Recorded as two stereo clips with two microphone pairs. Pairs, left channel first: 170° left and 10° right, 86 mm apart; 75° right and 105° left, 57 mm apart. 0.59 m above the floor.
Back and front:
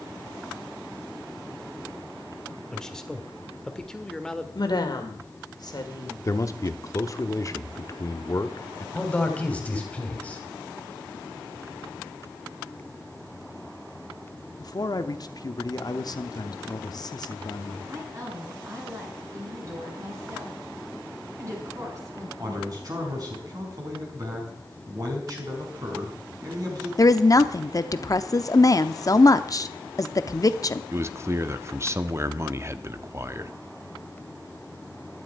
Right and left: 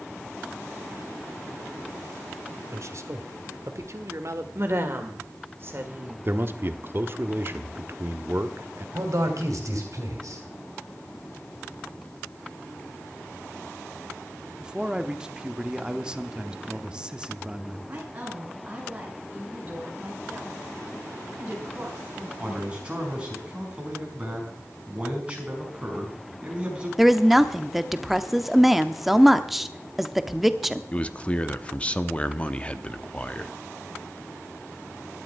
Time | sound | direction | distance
2.7 | a man speaking | 90° left | 1.5 m
4.5 | a woman speaking | 140° left | 2.5 m
6.2 | a man speaking | 130° left | 1.0 m
8.9 | a man speaking | 95° left | 3 m
14.6 | a man speaking | 170° left | 0.9 m
17.9 | a woman speaking | 45° left | 5.5 m
22.4 | a man speaking | 35° left | 5 m
27.0 | a woman speaking | 170° right | 0.8 m
30.9 | a man speaking | 25° right | 0.7 m